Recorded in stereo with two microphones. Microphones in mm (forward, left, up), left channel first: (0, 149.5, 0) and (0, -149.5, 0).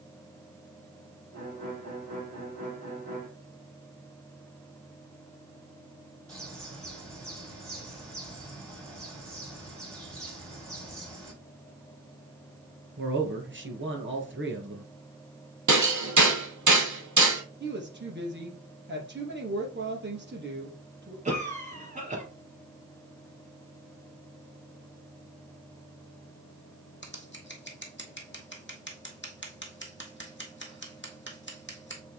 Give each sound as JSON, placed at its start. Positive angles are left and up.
{"t": 1.3, "sound": "a violin", "side_deg": -50, "distance_m": 3.5}
{"t": 6.3, "sound": "a bird", "side_deg": 0, "distance_m": 4.0}
{"t": 13.0, "sound": "a man speaking", "side_deg": -40, "distance_m": 2.5}
{"t": 15.7, "sound": "hammering", "side_deg": -75, "distance_m": 1.6}
{"t": 17.6, "sound": "a woman speaking", "side_deg": -35, "distance_m": 3.5}
{"t": 21.2, "sound": "a cough", "side_deg": -25, "distance_m": 2.5}
{"t": 27.0, "sound": "scissors", "side_deg": 40, "distance_m": 2.0}